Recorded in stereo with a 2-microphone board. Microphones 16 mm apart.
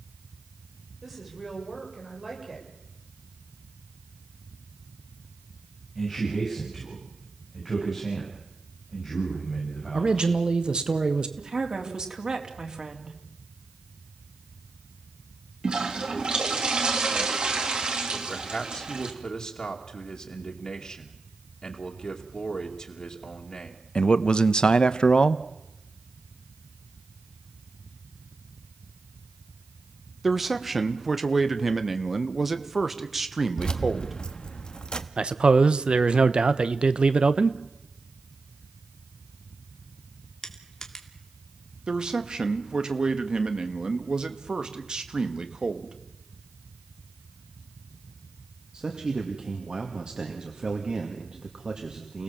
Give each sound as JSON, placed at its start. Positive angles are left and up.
{"t": 1.0, "sound": "a woman speaking", "side_deg": -15, "distance_m": 7.0}
{"t": 6.0, "sound": "a man speaking", "side_deg": -10, "distance_m": 7.0}
{"t": 9.9, "sound": "a man speaking", "side_deg": -65, "distance_m": 1.4}
{"t": 11.4, "sound": "a woman speaking", "side_deg": -45, "distance_m": 3.0}
{"t": 15.6, "sound": "a toilet flushing", "side_deg": -65, "distance_m": 2.5}
{"t": 18.1, "sound": "a man speaking", "side_deg": 45, "distance_m": 2.5}
{"t": 23.9, "sound": "a man speaking", "side_deg": 60, "distance_m": 0.9}
{"t": 30.2, "sound": "a man speaking", "side_deg": -15, "distance_m": 1.4}
{"t": 33.6, "sound": "keys jangling", "side_deg": 60, "distance_m": 1.1}
{"t": 35.2, "sound": "a man speaking", "side_deg": -85, "distance_m": 1.0}
{"t": 40.4, "sound": "crushing", "side_deg": 30, "distance_m": 2.5}
{"t": 41.9, "sound": "a man speaking", "side_deg": -55, "distance_m": 1.8}
{"t": 48.7, "sound": "a man speaking", "side_deg": -55, "distance_m": 2.5}